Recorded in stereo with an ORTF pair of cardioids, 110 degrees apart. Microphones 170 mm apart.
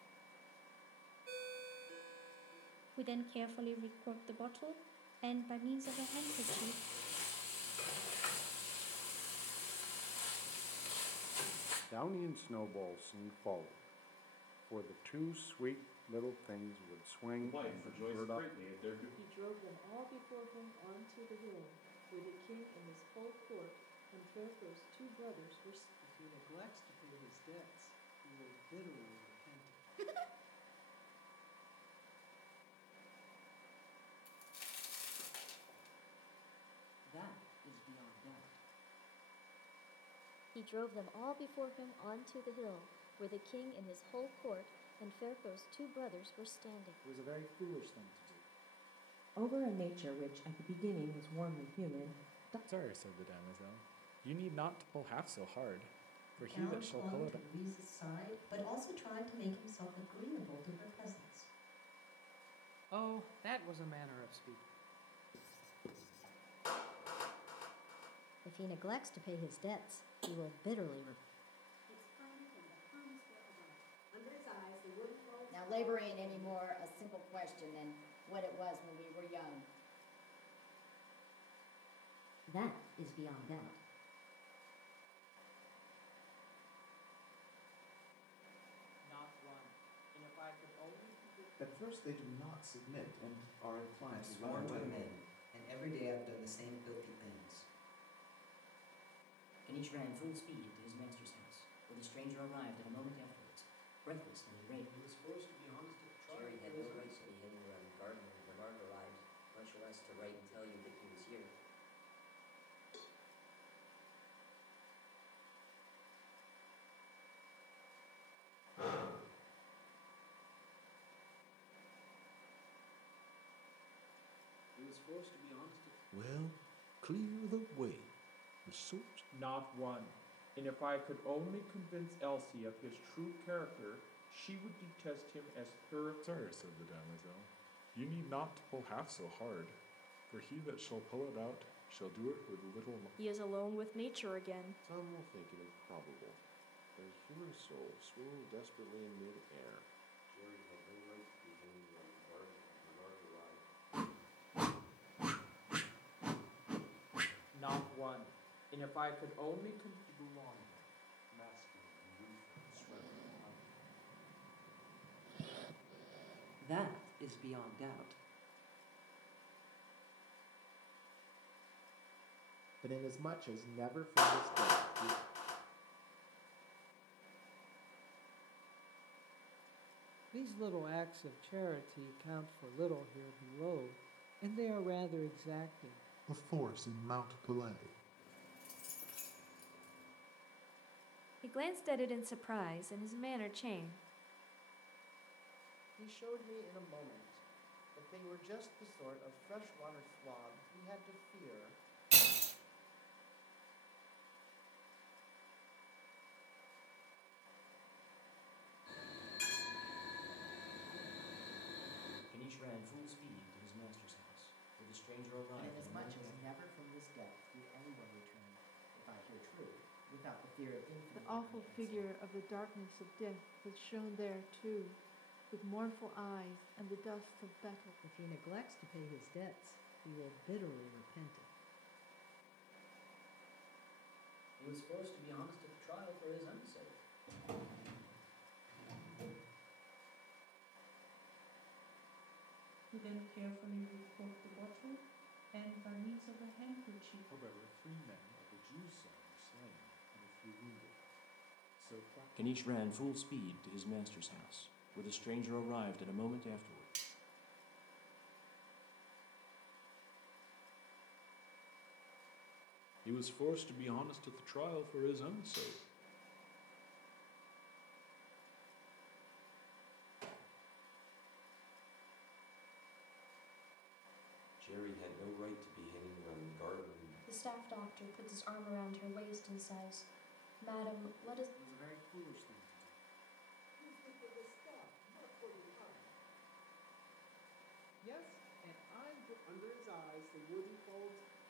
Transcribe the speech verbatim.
We then carefully recork the bottle and by means of a handkerchief Downy and Snowball soon followed, for the two sweet little things would swing and bird up. He drove them all before him onto the hill, where the king and his whole court and Throthor's two brothers were. If he neglects to pay his debts, he will bitterly repent it. That is beyond doubt. He drove them all before him onto the hill, where the king and his whole court and Ferko's two brothers were standing. It was a very foolish thing to do. Over a nature which at the beginning was warmly human. Sir, said the damoiselle, you need not to pull half so hard, for he that shall pull it up. Louise's side, but also tried to make himself agreeable to her presence. Oh, that was a manner of speaking. If he neglects to pay his debts, he will bitterly repent. Under his eyes, the wooden folds. Now, labor ain't any more a simple question than what it was when we were young. That is beyond doubt. Not one. And if I could only... At first they do not submit and are inclined to run away. Men, and every day I've done the same filthy things. And each ran full speed into his master's house, where the stranger arrived at a moment afterwards, breathless and irate. He was forced to be honest at the trial. Jerry had no right to be hidden around the garden when Bernard arrived, much less to write and tell you that he was here. He was forced to be honest at the... Well, clear the way. The search. Not one. And if I could only convince Elsie of his true character, she would detest him as thoroughly. Sir, said the damoiselle, you need not to pull half so hard, for he that shall pull it out shall do it with little. He is alone with nature again. Some will think it improbable that a human soul swinging desperately in mid-air. Jerry had no right to be hanging around the garden when Bernard arrived. Not one. And if I could only configure longer, masculine and youthful and sweating. That is beyond doubt. But inasmuch as never from this day. These little acts of charity count for little here below, and they are rather exacting. A force in Mount Pelée. He glanced at it in surprise, and his manner changed. He showed me in a moment that they were just the sort of freshwater swabs we had to fear. And each ran full speed to his master's house, where the stranger arrived. And inasmuch as never from this depth did anyone return, if I hear true, without the fear of infinite. The awful figure of the darkness of death was shown there too, with mournful eyes and the dust of battle. If he neglects to pay his debts, he will bitterly repent it. He was forced to be honest at the trial for his own sake. He then carefully recorked the bottle, and by means of a handkerchief. However, three men of the Jews' side were slain, and a few wounded. So and each ran full speed to his master's house, where the stranger arrived at a moment afterward. He was forced to be honest at the trial for his own sake. Jerry had no right to be hanging around the garden. The staff doctor puts his arm around her waist and says, Madam, let us... It was a very foolish thing to do. You think of the staff, not for your time. Yes, and I'm under his eyes the wooden folds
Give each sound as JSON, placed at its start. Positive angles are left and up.
{"t": 1.3, "sound": "a ringtone", "azimuth_deg": -60, "distance_m": 1.5}
{"t": 3.0, "sound": "a woman speaking", "azimuth_deg": -40, "distance_m": 0.7}
{"t": 5.8, "sound": "frying", "azimuth_deg": 50, "distance_m": 2.5}
{"t": 11.9, "sound": "a man speaking", "azimuth_deg": 10, "distance_m": 0.6}
{"t": 17.4, "sound": "a man speaking", "azimuth_deg": 50, "distance_m": 2.0}
{"t": 19.2, "sound": "a woman speaking", "azimuth_deg": -45, "distance_m": 1.1}
{"t": 26.0, "sound": "a woman speaking", "azimuth_deg": 35, "distance_m": 1.6}
{"t": 30.0, "sound": "a giggle", "azimuth_deg": -50, "distance_m": 0.6}
{"t": 34.2, "sound": "a crack", "azimuth_deg": 65, "distance_m": 2.0}
{"t": 37.0, "sound": "a woman speaking", "azimuth_deg": 40, "distance_m": 1.6}
{"t": 40.5, "sound": "a woman speaking", "azimuth_deg": 30, "distance_m": 0.5}
{"t": 47.0, "sound": "a man speaking", "azimuth_deg": -25, "distance_m": 0.7}
{"t": 49.4, "sound": "a woman speaking", "azimuth_deg": -15, "distance_m": 0.8}
{"t": 52.7, "sound": "a man speaking", "azimuth_deg": -55, "distance_m": 0.5}
{"t": 56.4, "sound": "a woman speaking", "azimuth_deg": 45, "distance_m": 3.5}
{"t": 62.9, "sound": "a man speaking", "azimuth_deg": -60, "distance_m": 0.7}
{"t": 65.3, "sound": "writing", "azimuth_deg": 45, "distance_m": 0.9}
{"t": 66.7, "sound": "a clap", "azimuth_deg": 50, "distance_m": 3.0}
{"t": 68.5, "sound": "a woman speaking", "azimuth_deg": 25, "distance_m": 0.6}
{"t": 70.2, "sound": "tapping", "azimuth_deg": -35, "distance_m": 0.7}
{"t": 71.9, "sound": "a woman speaking", "azimuth_deg": 60, "distance_m": 3.0}
{"t": 74.1, "sound": "a woman speaking", "azimuth_deg": 40, "distance_m": 3.0}
{"t": 75.5, "sound": "a woman speaking", "azimuth_deg": 45, "distance_m": 1.6}
{"t": 82.5, "sound": "a woman speaking", "azimuth_deg": 60, "distance_m": 0.9}
{"t": 89.0, "sound": "a woman speaking", "azimuth_deg": 50, "distance_m": 3.0}
{"t": 91.6, "sound": "a man speaking", "azimuth_deg": 45, "distance_m": 2.0}
{"t": 94.1, "sound": "a man speaking", "azimuth_deg": 55, "distance_m": 3.0}
{"t": 99.7, "sound": "a man speaking", "azimuth_deg": 65, "distance_m": 2.5}
{"t": 104.9, "sound": "a man speaking", "azimuth_deg": 45, "distance_m": 3.0}
{"t": 106.3, "sound": "a man speaking", "azimuth_deg": 65, "distance_m": 3.0}
{"t": 112.9, "sound": "a cowbell", "azimuth_deg": 45, "distance_m": 1.1}
{"t": 118.8, "sound": "breathing", "azimuth_deg": 65, "distance_m": 2.5}
{"t": 124.8, "sound": "a man speaking", "azimuth_deg": 40, "distance_m": 1.7}
{"t": 126.1, "sound": "a man speaking", "azimuth_deg": -40, "distance_m": 0.6}
{"t": 129.3, "sound": "a woman speaking", "azimuth_deg": 0, "distance_m": 1.0}
{"t": 136.2, "sound": "a man speaking", "azimuth_deg": 5, "distance_m": 0.9}
{"t": 143.2, "sound": "a woman speaking", "azimuth_deg": 0, "distance_m": 0.6}
{"t": 144.8, "sound": "a man speaking", "azimuth_deg": -35, "distance_m": 0.7}
{"t": 150.3, "sound": "a man speaking", "azimuth_deg": 40, "distance_m": 2.0}
{"t": 153.9, "sound": "a whoosh", "azimuth_deg": -5, "distance_m": 0.9}
{"t": 157.5, "sound": "a woman speaking", "azimuth_deg": 20, "distance_m": 1.5}
{"t": 160.1, "sound": "a man speaking", "azimuth_deg": 70, "distance_m": 3.0}
{"t": 162.6, "sound": "breathing", "azimuth_deg": -50, "distance_m": 0.6}
{"t": 166.6, "sound": "a woman speaking", "azimuth_deg": -50, "distance_m": 1.1}
{"t": 172.8, "sound": "a man speaking", "azimuth_deg": -25, "distance_m": 0.6}
{"t": 174.2, "sound": "a clap", "azimuth_deg": 40, "distance_m": 2.5}
{"t": 180.3, "sound": "a man speaking", "azimuth_deg": -30, "distance_m": 0.5}
{"t": 186.3, "sound": "a man speaking", "azimuth_deg": -25, "distance_m": 0.6}
{"t": 188.2, "sound": "keys jangling", "azimuth_deg": 60, "distance_m": 1.8}
{"t": 191.4, "sound": "a woman speaking", "azimuth_deg": 0, "distance_m": 0.7}
{"t": 196.0, "sound": "a man speaking", "azimuth_deg": 0, "distance_m": 1.4}
{"t": 202.1, "sound": "breaking glass", "azimuth_deg": -40, "distance_m": 1.3}
{"t": 208.9, "sound": "a bell", "azimuth_deg": 65, "distance_m": 3.0}
{"t": 212.3, "sound": "a man speaking", "azimuth_deg": 35, "distance_m": 2.0}
{"t": 215.6, "sound": "a man speaking", "azimuth_deg": -65, "distance_m": 1.7}
{"t": 221.2, "sound": "a woman speaking", "azimuth_deg": 10, "distance_m": 0.8}
{"t": 228.0, "sound": "a woman speaking", "azimuth_deg": 50, "distance_m": 0.5}
{"t": 234.6, "sound": "a man speaking", "azimuth_deg": 60, "distance_m": 2.5}
{"t": 237.3, "sound": "a drawer", "azimuth_deg": -50, "distance_m": 1.4}
{"t": 242.9, "sound": "a woman speaking", "azimuth_deg": -65, "distance_m": 1.6}
{"t": 247.3, "sound": "a man speaking", "azimuth_deg": -5, "distance_m": 1.0}
{"t": 252.4, "sound": "a man speaking", "azimuth_deg": 30, "distance_m": 1.0}
{"t": 256.9, "sound": "cutlery clinking", "azimuth_deg": -50, "distance_m": 1.2}
{"t": 263.1, "sound": "a man speaking", "azimuth_deg": 55, "distance_m": 0.9}
{"t": 265.5, "sound": "a clap", "azimuth_deg": 40, "distance_m": 2.5}
{"t": 270.2, "sound": "a gunshot", "azimuth_deg": -55, "distance_m": 0.8}
{"t": 274.6, "sound": "a man speaking", "azimuth_deg": 50, "distance_m": 3.0}
{"t": 277.3, "sound": "a woman speaking", "azimuth_deg": 25, "distance_m": 2.0}
{"t": 281.6, "sound": "a man speaking", "azimuth_deg": 15, "distance_m": 1.7}
{"t": 283.8, "sound": "a man speaking", "azimuth_deg": 70, "distance_m": 3.0}
{"t": 288.0, "sound": "a woman speaking", "azimuth_deg": 55, "distance_m": 0.9}
{"t": 289.5, "sound": "a woman speaking", "azimuth_deg": -50, "distance_m": 1.2}